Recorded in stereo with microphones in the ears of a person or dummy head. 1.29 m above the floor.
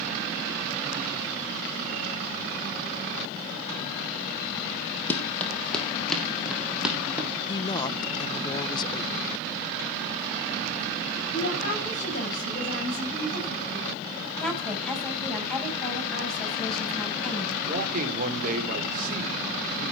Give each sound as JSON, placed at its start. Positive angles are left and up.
{"t": 5.1, "sound": "running footsteps", "side_deg": 15, "distance_m": 3.5}
{"t": 7.5, "sound": "a woman speaking", "side_deg": 35, "distance_m": 0.7}
{"t": 11.3, "sound": "a woman speaking", "side_deg": 50, "distance_m": 9.0}
{"t": 14.4, "sound": "a woman speaking", "side_deg": 10, "distance_m": 9.0}
{"t": 17.7, "sound": "a man speaking", "side_deg": -40, "distance_m": 4.5}